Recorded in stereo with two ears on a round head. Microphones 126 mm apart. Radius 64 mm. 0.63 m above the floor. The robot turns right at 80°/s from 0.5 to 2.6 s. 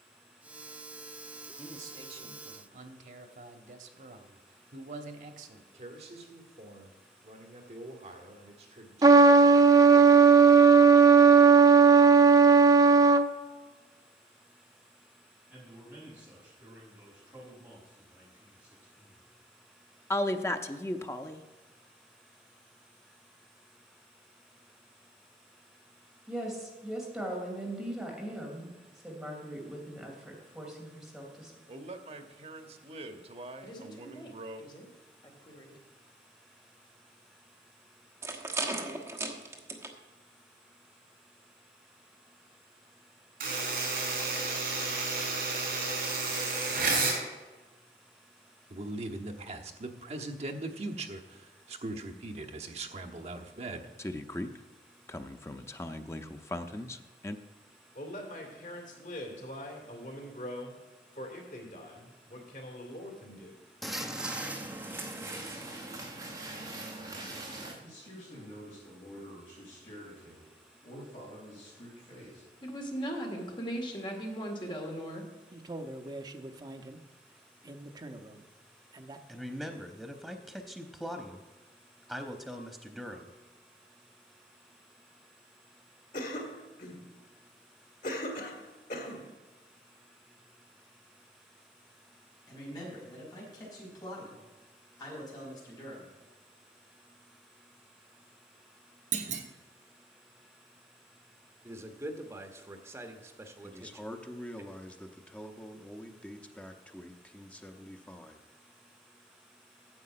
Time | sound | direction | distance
1.6 | a man speaking | 170° right | 1.2 m
5.7 | a man speaking | 50° right (ahead or behind) | 1.7 m
9.0 | a trumpet | 25° right (ahead or behind) | 0.5 m
15.5 | a man speaking | 10° right (ahead or behind) | 5.5 m
20.1 | a woman speaking | 20° left (ahead or behind) | 0.6 m
26.3 | a woman speaking | 5° right (ahead or behind) | 2.5 m
31.7 | a man speaking | 45° right (ahead or behind) | 1.0 m
33.6 | a woman speaking | 35° left (ahead or behind) | 2.5 m
38.2 | a rattle | 20° right (ahead or behind) | 1.2 m
43.4 | a buzzer | 70° right (ahead or behind) | 5.5 m
48.7 | a man speaking | 50° right (ahead or behind) | 1.0 m
54.0 | a man speaking | 20° left (ahead or behind) | 0.5 m
58.0 | a man speaking | 60° left (ahead or behind) | 2.5 m
63.8 | footsteps | centre (ahead or behind) | 1.0 m
67.8 | a man speaking | 45° left (ahead or behind) | 4.5 m
72.6 | a woman speaking | 35° left (ahead or behind) | 2 m
75.5 | a man speaking | 30° right (ahead or behind) | 0.8 m
79.3 | a man speaking | 5° left (ahead or behind) | 0.8 m
86.1 | a cough | 70° left (ahead or behind) | 2 m
92.5 | a man speaking | 30° left (ahead or behind) | 5 m
99.1 | a clunk | 55° right (ahead or behind) | 1.1 m
101.7 | a man speaking | 20° right (ahead or behind) | 0.9 m
103.6 | a man speaking | 10° left (ahead or behind) | 0.8 m